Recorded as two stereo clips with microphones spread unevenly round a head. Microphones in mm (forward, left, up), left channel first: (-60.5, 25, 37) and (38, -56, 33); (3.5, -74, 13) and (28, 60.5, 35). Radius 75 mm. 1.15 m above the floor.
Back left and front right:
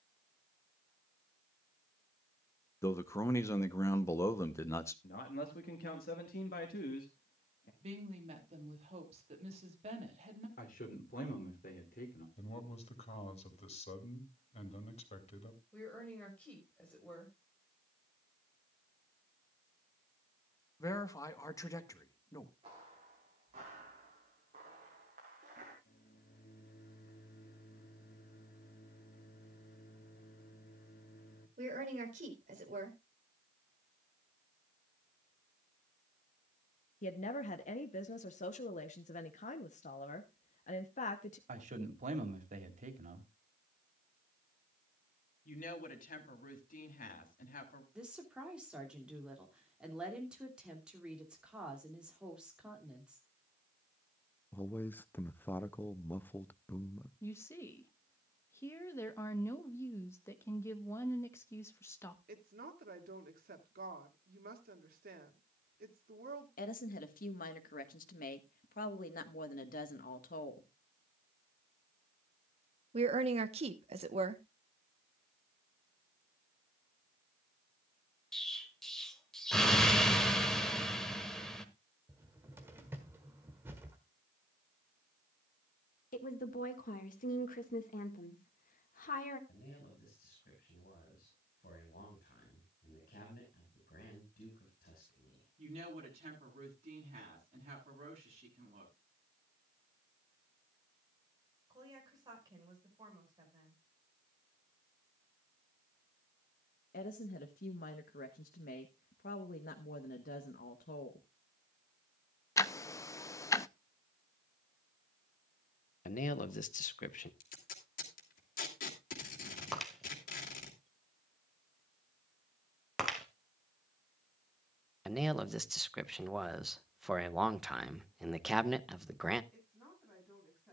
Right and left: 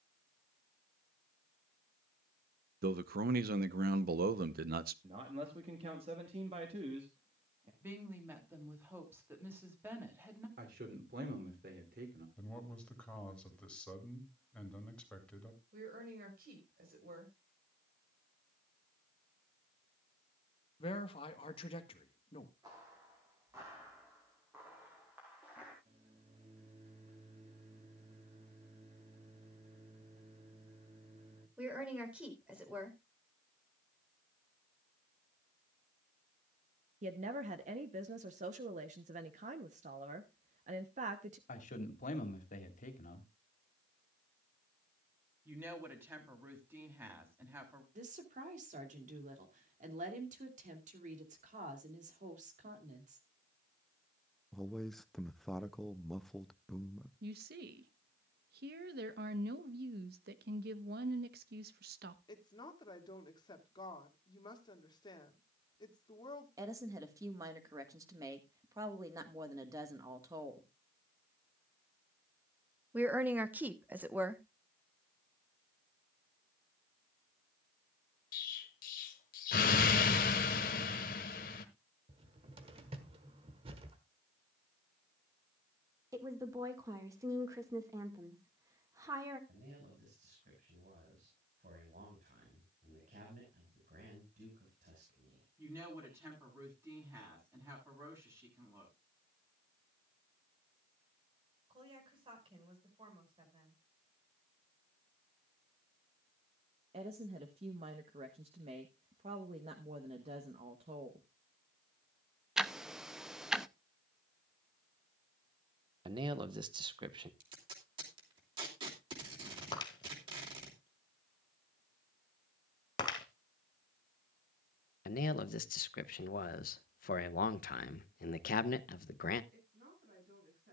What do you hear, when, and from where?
2.8 s a man speaking: 70° left, 0.8 m
5.0 s a man speaking: 130° left, 1.7 m
7.8 s a woman speaking: 5° left, 3 m
10.6 s a man speaking: 110° left, 3 m
12.4 s a man speaking: straight behind, 2.5 m
15.7 s a woman speaking: 60° left, 5 m
20.8 s a man speaking: 155° right, 1.4 m
22.6 s footsteps: 15° left, 6 m; by 25.8 s 5° right, 6 m
25.9 s a microwave: 130° left, 2 m
31.6 s a woman speaking: straight ahead, 4 m
37.0 s a woman speaking: 120° left, 0.9 m
41.5 s a man speaking: 70° right, 2.5 m
45.5 s a woman speaking: 155° left, 3 m
48.0 s a woman speaking: 45° left, 3 m
54.5 s a man speaking: 160° right, 0.5 m
57.2 s a woman speaking: 70° left, 1.2 m
62.3 s a woman speaking: 40° right, 2.5 m
66.6 s a woman speaking: 150° left, 1.6 m
72.9 s a woman speaking: straight ahead, 1.1 m
78.3 s an explosion: 135° right, 1.3 m
82.1 s a cupboard door: 35° left, 1.5 m
86.1 s a woman speaking: 150° left, 1.9 m
89.5 s a man speaking: 115° left, 5.5 m
95.6 s a woman speaking: 10° left, 8 m
101.7 s a woman speaking: 25° left, 6 m
106.9 s a woman speaking: 130° left, 1.2 m
112.6 s ticking: straight behind, 0.6 m
116.0 s a man speaking: 140° left, 0.9 m
117.4 s tape being pulled: 140° left, 3 m
119.7 s breaking glass: 135° right, 1.2 m
125.0 s a man speaking: 125° right, 0.7 m
129.5 s a woman speaking: 55° left, 8 m